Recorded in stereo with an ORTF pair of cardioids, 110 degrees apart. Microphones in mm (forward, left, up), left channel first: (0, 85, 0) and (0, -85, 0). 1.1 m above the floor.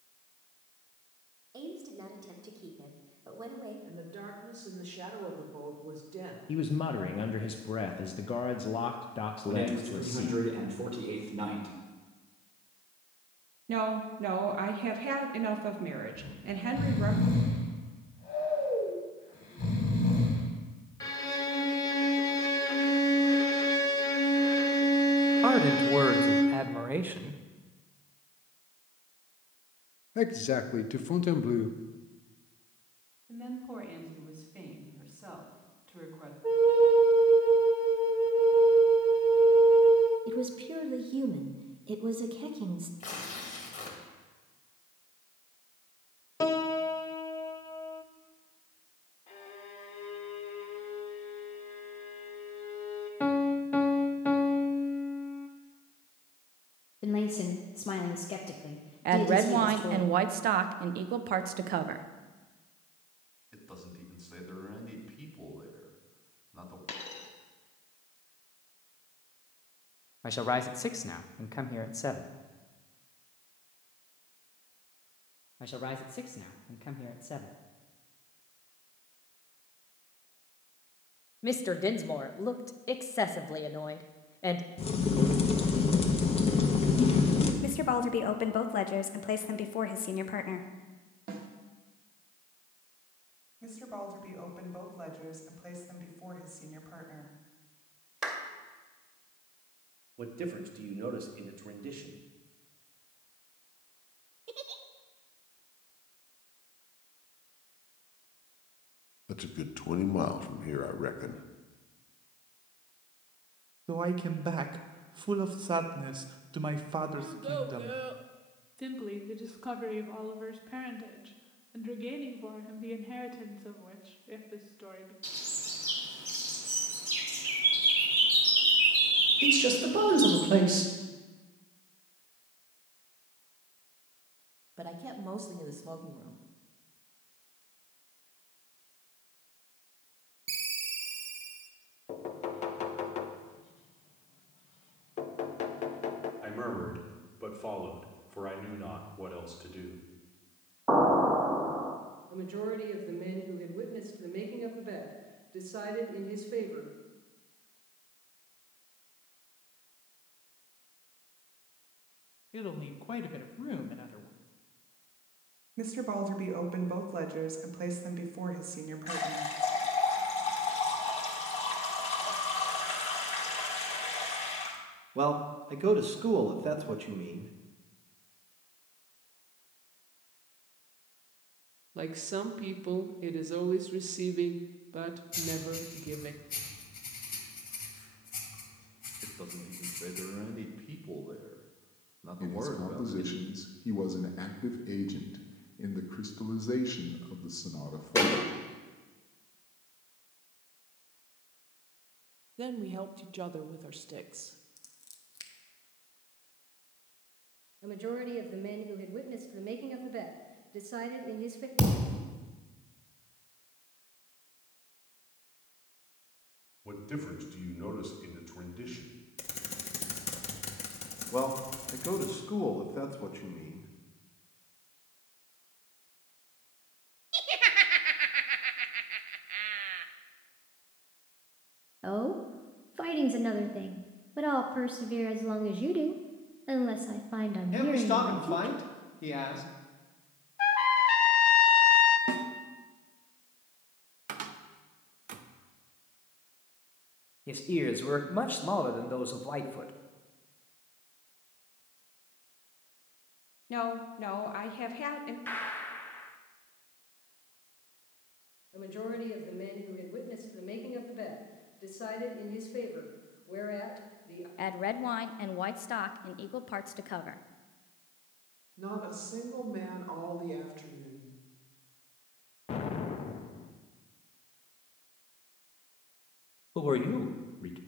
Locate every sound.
1.5 s a woman speaking: 20° right, 1.4 m
3.9 s a woman speaking: 40° right, 1.3 m
6.5 s a man speaking: 35° left, 0.5 m
9.5 s a man speaking: 35° right, 1.4 m
13.7 s a woman speaking: 65° right, 0.8 m
16.1 s snoring: 60° left, 1.7 m
21.0 s a violin: 20° left, 0.8 m
25.4 s a man speaking: 10° right, 0.7 m
30.1 s a man speaking: 45° left, 0.6 m
33.3 s a woman speaking: 10° right, 1.9 m
36.4 s a flute: 10° right, 1.6 m
40.3 s a woman speaking: 30° right, 0.9 m
43.0 s tearing paper: 50° left, 1.6 m
46.4 s a piano: 20° left, 0.5 m
49.3 s a violin: 45° left, 1.4 m
53.2 s a piano: 10° left, 0.7 m
57.0 s a woman speaking: 35° left, 0.8 m
59.0 s a woman speaking: 65° right, 0.6 m
63.5 s a man speaking: straight ahead, 2 m
66.9 s a dropped coin: 45° left, 1.2 m
70.2 s a man speaking: 20° left, 0.6 m
75.6 s a man speaking: 35° left, 0.5 m
81.4 s a woman speaking: 20° left, 0.5 m
84.8 s a crack: 35° left, 0.9 m
87.6 s a woman speaking: 60° left, 0.8 m
91.3 s a snare drum: 55° right, 1.2 m
93.6 s a woman speaking: straight ahead, 2 m
98.2 s a clap: 5° right, 1.9 m
100.2 s a man speaking: 60° right, 1.1 m
104.5 s a giggle: 40° right, 0.6 m
109.3 s a man speaking: 55° left, 0.6 m
113.9 s a man speaking: 25° right, 0.7 m
117.2 s a child speaking: 35° right, 0.8 m
118.8 s a woman speaking: straight ahead, 1.3 m
125.2 s a bird: 10° right, 1.8 m
129.4 s a man speaking: 55° right, 1.4 m
134.8 s a woman speaking: 15° right, 0.9 m
140.5 s a ringtone: 35° right, 0.6 m
142.1 s knocking: 45° left, 0.7 m
146.4 s a man speaking: straight ahead, 1.7 m
150.9 s an explosion: 15° right, 1.8 m
152.3 s a woman speaking: 60° right, 1.4 m
162.5 s a woman speaking: 35° left, 0.9 m
165.8 s a woman speaking: 60° right, 1.0 m
169.1 s a running tap: 40° left, 1.3 m
175.2 s a man speaking: 40° right, 0.9 m
181.9 s a woman speaking: 50° right, 0.7 m
185.3 s writing: 60° left, 1.7 m
189.2 s a man speaking: 10° right, 0.8 m
192.4 s a man speaking: 20° left, 1.0 m
198.2 s a thud: 20° left, 1.6 m
202.6 s a woman speaking: 35° right, 0.5 m
204.8 s scissors: 20° left, 0.7 m
207.8 s a woman speaking: 70° right, 1.0 m
211.8 s a thud: 5° left, 1.9 m
216.8 s a man speaking: 5° left, 1.9 m
219.4 s typing on a keyboard: 40° left, 0.8 m
221.3 s a man speaking: 15° left, 1.1 m
227.3 s laughter: 50° right, 0.6 m
232.0 s a woman speaking: 5° right, 0.5 m
237.7 s a man speaking: 50° left, 1.3 m
240.6 s a trumpet: 65° left, 0.8 m
242.3 s a snare drum: 60° right, 0.7 m
244.3 s a cupboard door: 50° right, 0.6 m
247.5 s a man speaking: 10° left, 0.8 m
253.7 s a woman speaking: 70° left, 0.8 m
255.5 s a gunshot: 10° left, 0.6 m
258.7 s a woman speaking: 60° left, 1.6 m
264.6 s a woman speaking: 65° left, 0.5 m
268.8 s a woman speaking: 70° right, 1.5 m
272.7 s an explosion: 40° left, 0.6 m
276.8 s a man speaking: 35° left, 0.9 m